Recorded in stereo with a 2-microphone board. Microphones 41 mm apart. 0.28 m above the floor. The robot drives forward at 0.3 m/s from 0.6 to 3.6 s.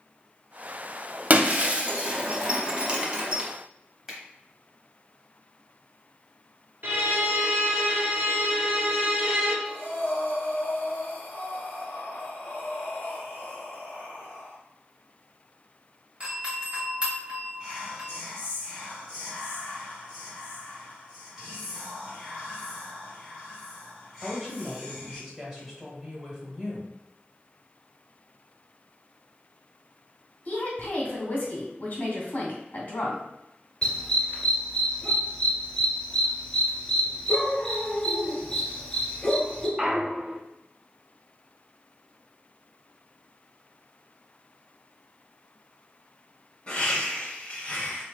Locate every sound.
1.3 s breaking glass: 40° right (ahead or behind), 0.5 m; by 3.4 s 20° right (ahead or behind), 1.0 m
4.1 s a finger snap: 15° right (ahead or behind), 1.3 m
6.8 s a violin: 65° right (ahead or behind), 1.6 m
9.7 s breathing: 35° left (ahead or behind), 1.7 m
16.2 s a doorbell: 35° right (ahead or behind), 1.7 m
17.6 s whispering: 10° right (ahead or behind), 1.5 m
24.2 s a woman speaking: 15° right (ahead or behind), 1.5 m
30.4 s a woman speaking: 35° left (ahead or behind), 2.0 m
33.8 s a dog barking: 20° left (ahead or behind), 1.7 m
39.8 s a clunk: 25° right (ahead or behind), 0.6 m
46.7 s laughter: 25° left (ahead or behind), 0.9 m